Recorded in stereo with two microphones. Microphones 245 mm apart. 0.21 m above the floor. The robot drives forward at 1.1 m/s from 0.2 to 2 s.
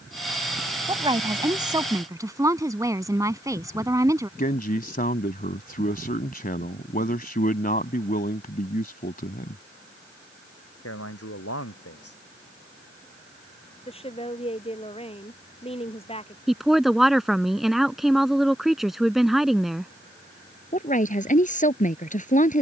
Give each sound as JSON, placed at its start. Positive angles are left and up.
{"t": 0.9, "sound": "a woman speaking", "side_deg": -20}
{"t": 4.4, "sound": "a man speaking", "side_deg": 35}
{"t": 10.8, "sound": "a man speaking", "side_deg": 75}
{"t": 13.9, "sound": "a woman speaking", "side_deg": 25}
{"t": 16.5, "sound": "a woman speaking", "side_deg": 0}
{"t": 20.7, "sound": "a woman speaking", "side_deg": 30}